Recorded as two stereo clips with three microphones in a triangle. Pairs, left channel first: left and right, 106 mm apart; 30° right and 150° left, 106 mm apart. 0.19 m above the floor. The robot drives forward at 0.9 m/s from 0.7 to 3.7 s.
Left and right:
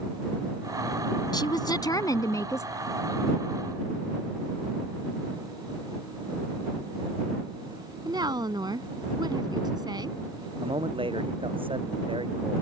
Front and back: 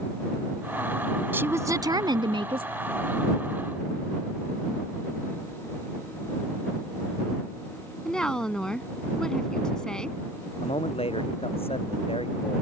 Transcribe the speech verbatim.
She was determined to make us... Now, Eleanor, what have you to say? A moment later, he felt suddenly very cold.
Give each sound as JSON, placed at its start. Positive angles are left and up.
{"t": 1.3, "sound": "a woman speaking", "azimuth_deg": 90}
{"t": 8.1, "sound": "a woman speaking", "azimuth_deg": -110}
{"t": 10.6, "sound": "a man speaking", "azimuth_deg": -55}